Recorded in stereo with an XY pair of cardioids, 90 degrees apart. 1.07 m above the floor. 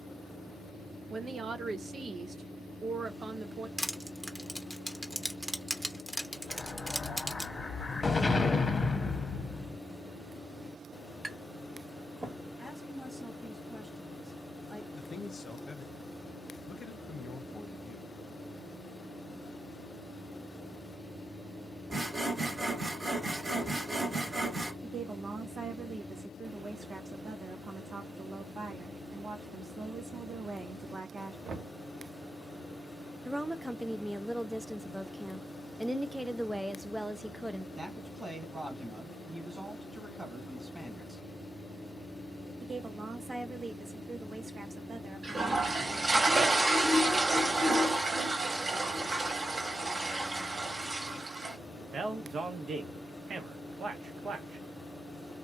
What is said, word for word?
When the otter is seized, or upon the point... Asking myself these questions, I... The thing is self-evident. Look at it from your point of view. He gave a long sigh of relief as he threw the waste scraps of leather upon the top of the low fire, and watched them slowly smolder away into black ash. Jerome accompanied me a little distance above camp, and indicated the way as well as he could. And that which Clay had robbed him of, he resolved to recover from the Spaniards. He gave a long sigh of relief as he threw the waste scraps of leather upon the top. Bells on ding, hammer, clash, clash.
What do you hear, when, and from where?
1.1 s a woman speaking: 50° right, 0.6 m
3.8 s crushing: 10° right, 1.0 m
6.5 s an explosion: 25° left, 0.9 m
11.2 s tapping: 35° right, 1.4 m
12.6 s a woman speaking: 5° left, 1.1 m
14.9 s a man speaking: 40° left, 0.9 m
21.9 s sawing: 35° right, 1.4 m
24.8 s a woman speaking: 55° right, 0.6 m
31.4 s knocking: 65° right, 0.6 m
33.2 s a woman speaking: 15° right, 0.5 m
37.8 s a man speaking: 15° right, 1.7 m
42.6 s a woman speaking: 45° right, 1.0 m
45.2 s a toilet flushing: 50° right, 1.4 m
51.9 s a man speaking: 60° right, 1.0 m